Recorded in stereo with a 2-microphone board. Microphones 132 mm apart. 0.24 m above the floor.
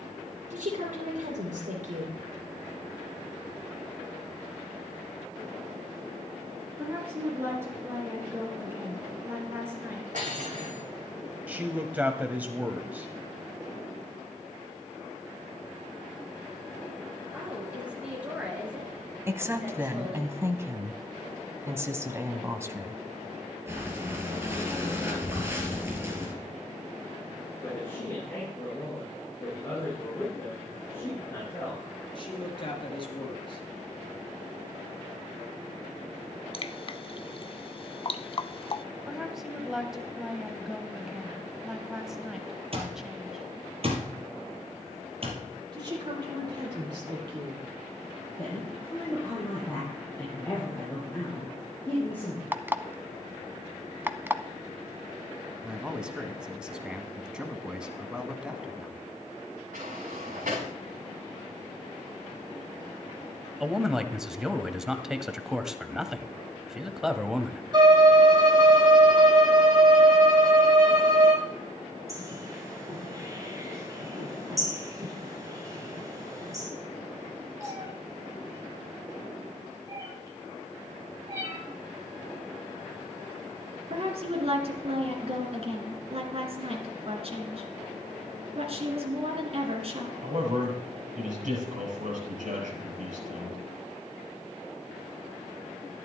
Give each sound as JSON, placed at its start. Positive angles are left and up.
{"t": 0.5, "sound": "a woman speaking", "side_deg": -75, "distance_m": 8.5}
{"t": 6.8, "sound": "a woman speaking", "side_deg": -20, "distance_m": 4.0}
{"t": 10.1, "sound": "cutlery clinking", "side_deg": -75, "distance_m": 8.0}
{"t": 11.5, "sound": "a woman speaking", "side_deg": -10, "distance_m": 1.0}
{"t": 17.3, "sound": "a woman speaking", "side_deg": -10, "distance_m": 5.0}
{"t": 19.3, "sound": "a woman speaking", "side_deg": -20, "distance_m": 1.2}
{"t": 23.7, "sound": "breathing", "side_deg": -20, "distance_m": 3.0}
{"t": 27.6, "sound": "a man speaking", "side_deg": 15, "distance_m": 7.5}
{"t": 32.1, "sound": "a woman speaking", "side_deg": 40, "distance_m": 3.5}
{"t": 36.5, "sound": "dripping", "side_deg": 45, "distance_m": 0.5}
{"t": 39.1, "sound": "a woman speaking", "side_deg": -5, "distance_m": 1.7}
{"t": 42.7, "sound": "an alarm clock", "side_deg": -45, "distance_m": 3.0}
{"t": 45.7, "sound": "a woman speaking", "side_deg": -35, "distance_m": 7.0}
{"t": 48.4, "sound": "a woman speaking", "side_deg": 15, "distance_m": 6.0}
{"t": 52.5, "sound": "an alarm clock", "side_deg": -15, "distance_m": 0.7}
{"t": 55.6, "sound": "a man speaking", "side_deg": -5, "distance_m": 1.5}
{"t": 59.7, "sound": "a sliding door", "side_deg": -85, "distance_m": 7.5}
{"t": 63.6, "sound": "a man speaking", "side_deg": -5, "distance_m": 1.0}
{"t": 67.7, "sound": "a violin", "side_deg": -35, "distance_m": 4.0}
{"t": 72.1, "sound": "a bird", "side_deg": -25, "distance_m": 4.0}
{"t": 77.6, "sound": "a cat meowing", "side_deg": -25, "distance_m": 6.0}
{"t": 83.9, "sound": "a woman speaking", "side_deg": -50, "distance_m": 3.5}
{"t": 90.2, "sound": "a man speaking", "side_deg": -75, "distance_m": 6.0}